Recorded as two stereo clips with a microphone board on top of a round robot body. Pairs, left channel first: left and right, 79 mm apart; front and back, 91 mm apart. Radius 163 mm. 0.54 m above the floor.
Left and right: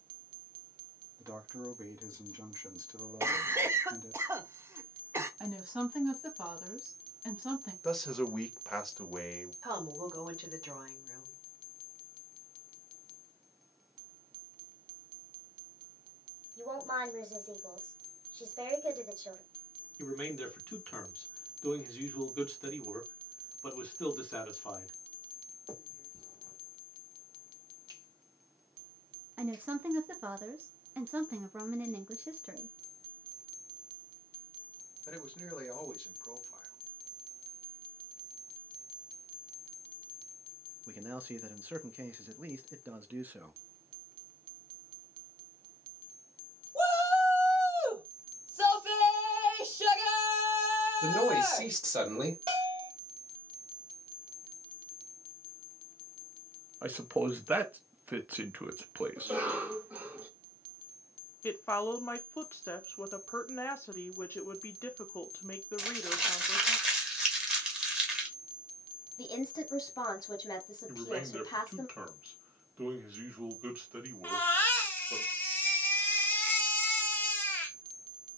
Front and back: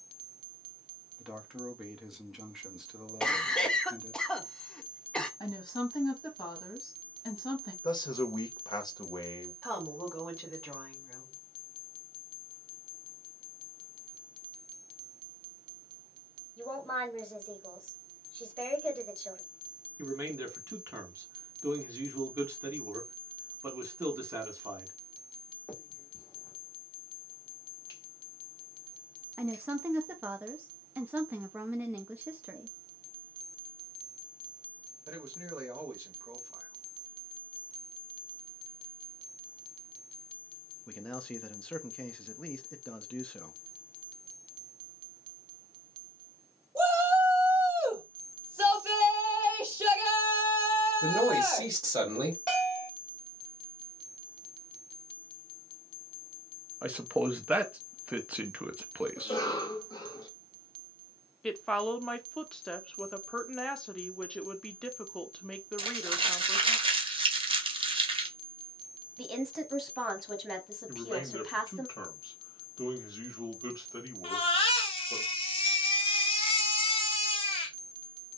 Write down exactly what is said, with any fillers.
The doctor obeyed his injunctions to the letter, and it... I know something of the fathers, and something... Thus has a week passed away. Come, we'll go into the drawing room. You won't mind Missus Eagles. She's very good to the children. He remained there for two terms, doing his usual good steady work, but was still dissatisfied. I know something of the fathers, and something of Roman and English history. But it was nearly always in profile. We can now see that in certain cases, at least, it does do so. Woo! Sophie! Sugar! The noise ceased suddenly. I suppose that fits into its place. It followed my footsteps with a pertinacity which it would be difficult to make the reader comprehend. The instant response which met this appeal surpassed them. Terms, doing his usual good steady work. But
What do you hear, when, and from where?
1.2 s a man speaking: 95° right, 1.1 m
3.2 s a cough: 75° right, 0.7 m
5.4 s a woman speaking: 15° right, 1.6 m
7.8 s a man speaking: 5° left, 0.9 m
9.6 s a woman speaking: 85° right, 1.5 m
16.6 s a woman speaking: 80° right, 1.6 m
20.0 s a man speaking: 150° left, 1.3 m
25.7 s a finger snap: 55° right, 1.1 m
29.4 s a woman speaking: 130° right, 0.6 m
35.1 s a man speaking: 155° left, 1.1 m
40.9 s a man speaking: 60° right, 0.6 m
46.8 s a shout: 130° right, 1.3 m
51.0 s a man speaking: 135° right, 1.2 m
52.5 s a bell: 85° right, 1.2 m
56.8 s a man speaking: 125° right, 0.6 m
59.2 s a cough: 25° right, 1.0 m
61.4 s a woman speaking: 80° left, 0.7 m
65.8 s crumpling: 170° right, 0.8 m
69.2 s a woman speaking: 95° left, 1.1 m
70.9 s a man speaking: 25° right, 1.5 m
74.2 s a baby crying: 20° left, 0.6 m